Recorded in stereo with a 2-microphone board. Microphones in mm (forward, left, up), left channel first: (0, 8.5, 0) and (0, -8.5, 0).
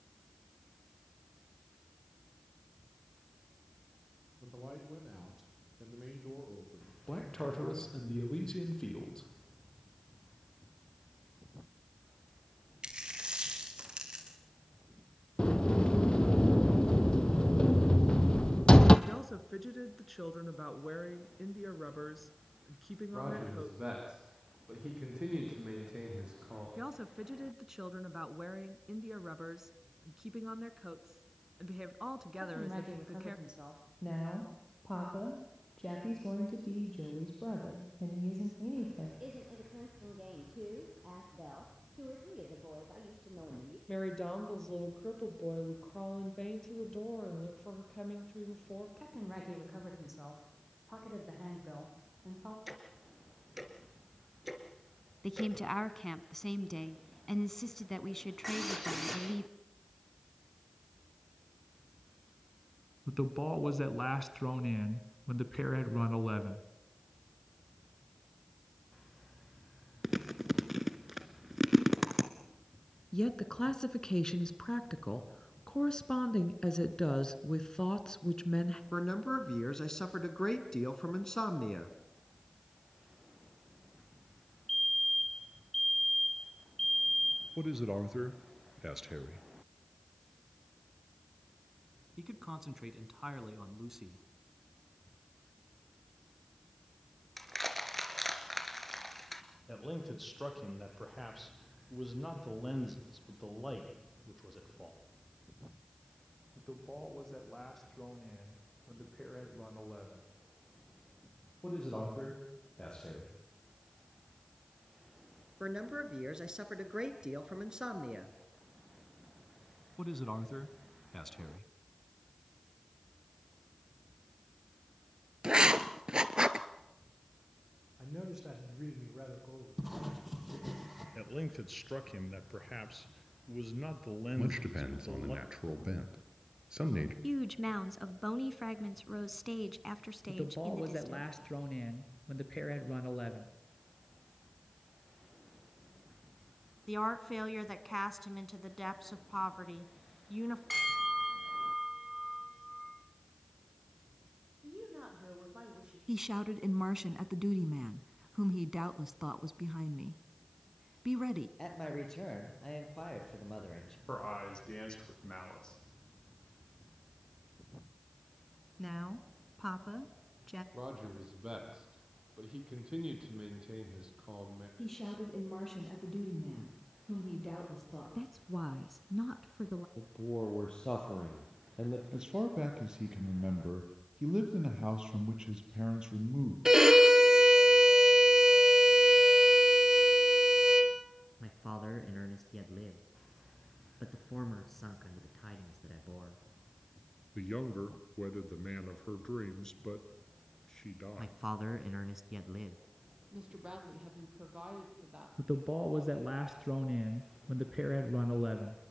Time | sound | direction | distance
4.4 | a man speaking | 30° right (ahead or behind) | 8 m
7.1 | a man speaking | 45° left (ahead or behind) | 5.5 m
12.8 | a dropped coin | 90° right | 4 m
15.4 | a sliding door | 80° left | 1.2 m
19.1 | a woman speaking | 5° left (ahead or behind) | 2 m
23.1 | a man speaking | 60° right (ahead or behind) | 8 m
26.8 | a woman speaking | 30° right (ahead or behind) | 1.4 m
32.4 | a woman speaking | 65° right (ahead or behind) | 5.5 m
34.0 | a woman speaking | 30° left (ahead or behind) | 5 m
39.2 | a woman speaking | 25° right (ahead or behind) | 4.5 m
43.9 | a woman speaking | 25° left (ahead or behind) | 4.5 m
49.0 | a woman speaking | 10° right (ahead or behind) | 9 m
52.7 | ticking | 10° right (ahead or behind) | 3.5 m
55.2 | a woman speaking | 20° left (ahead or behind) | 1.2 m
58.4 | a drill | centre (ahead or behind) | 7.5 m
63.1 | a man speaking | 5° left (ahead or behind) | 1.7 m
70.0 | chewing | 10° right (ahead or behind) | 1.2 m
73.1 | a woman speaking | 45° left (ahead or behind) | 1.9 m
78.9 | a man speaking | 30° left (ahead or behind) | 1.8 m
84.7 | a fire alarm | 20° left (ahead or behind) | 6.5 m
87.6 | a man speaking | 20° right (ahead or behind) | 2.0 m
92.2 | a man speaking | 25° right (ahead or behind) | 1.9 m
97.4 | crushing | 5° left (ahead or behind) | 2.5 m
99.7 | a man speaking | 5° right (ahead or behind) | 5 m
106.5 | a man speaking | 10° left (ahead or behind) | 6.5 m
111.6 | a man speaking | 55° left (ahead or behind) | 8.5 m
115.6 | a man speaking | 50° right (ahead or behind) | 3 m
120.0 | a man speaking | 15° left (ahead or behind) | 1.2 m
125.4 | writing | 65° right (ahead or behind) | 1.1 m
128.0 | a man speaking | 20° right (ahead or behind) | 6.5 m
129.8 | writing | 5° right (ahead or behind) | 4 m
131.2 | a man speaking | 5° right (ahead or behind) | 2 m
134.4 | a man speaking | 55° right (ahead or behind) | 2.5 m
137.2 | a woman speaking | centre (ahead or behind) | 1.4 m
140.3 | a man speaking | 25° left (ahead or behind) | 2.5 m
146.9 | a woman speaking | 10° left (ahead or behind) | 1.3 m
150.7 | a bell | 5° left (ahead or behind) | 9.5 m
154.6 | a woman speaking | 80° right | 8 m
156.1 | a woman speaking | 25° right (ahead or behind) | 1.2 m
161.6 | a man speaking | 35° left (ahead or behind) | 5 m
164.1 | a man speaking | 60° left (ahead or behind) | 8 m
168.8 | a woman speaking | centre (ahead or behind) | 1.7 m
170.7 | a man speaking | 65° right (ahead or behind) | 6 m
174.8 | a woman speaking | 15° left (ahead or behind) | 5.5 m
178.2 | a woman speaking | 5° right (ahead or behind) | 1.3 m
180.0 | a man speaking | 55° left (ahead or behind) | 3 m
182.1 | a man speaking | 50° right (ahead or behind) | 3.5 m
186.7 | a violin | 40° right (ahead or behind) | 1.9 m
191.4 | a man speaking | 10° left (ahead or behind) | 2.0 m
197.3 | a man speaking | 35° left (ahead or behind) | 2.5 m
201.2 | a man speaking | 20° right (ahead or behind) | 1.3 m
203.3 | a woman speaking | 75° right (ahead or behind) | 5.5 m
205.4 | a man speaking | 25° right (ahead or behind) | 1.9 m